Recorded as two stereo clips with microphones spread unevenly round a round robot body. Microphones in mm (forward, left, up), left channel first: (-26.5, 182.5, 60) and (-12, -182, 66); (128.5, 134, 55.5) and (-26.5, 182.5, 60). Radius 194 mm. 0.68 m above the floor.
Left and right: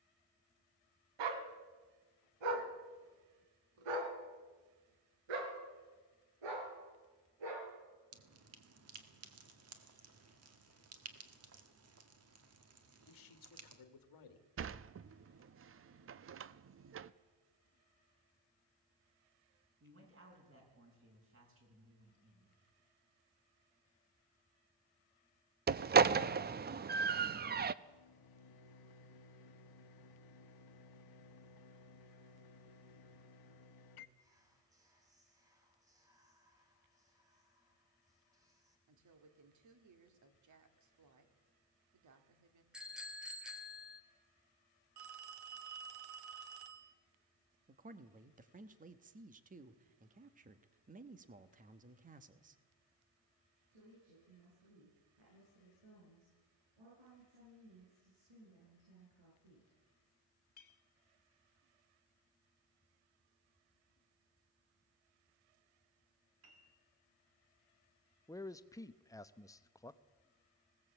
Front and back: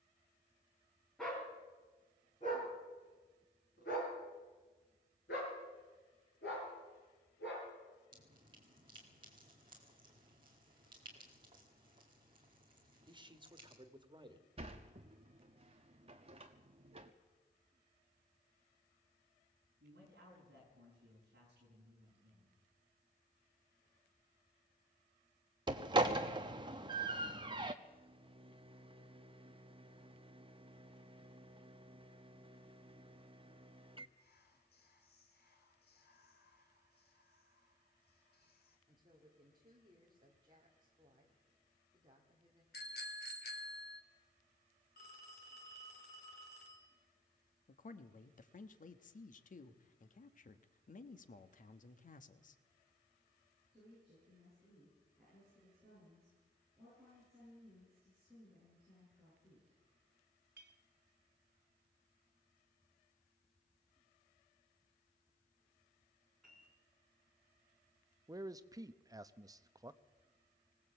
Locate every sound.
1.2 s a dog barking: 105° right, 2 m; by 7.7 s 65° right, 5 m
8.1 s dripping: 130° right, 1.8 m
13.1 s a man speaking: 100° left, 1.6 m
14.6 s a sliding door: 140° right, 0.6 m
19.8 s a man speaking: 145° right, 6 m
25.7 s a door slam: 145° right, 0.6 m
27.8 s a microwave: 105° left, 1.1 m
34.2 s whispering: 5° right, 3 m
38.9 s a woman speaking: 125° right, 2 m
42.7 s a bicycle bell: straight ahead, 2.5 m
45.0 s a phone ringing: 60° right, 1.4 m
47.7 s a man speaking: 25° right, 1.1 m
53.7 s a woman speaking: 105° right, 9 m
60.6 s a clink: 160° left, 1.4 m
66.4 s a piano: 110° right, 3 m
68.3 s a man speaking: 150° left, 0.6 m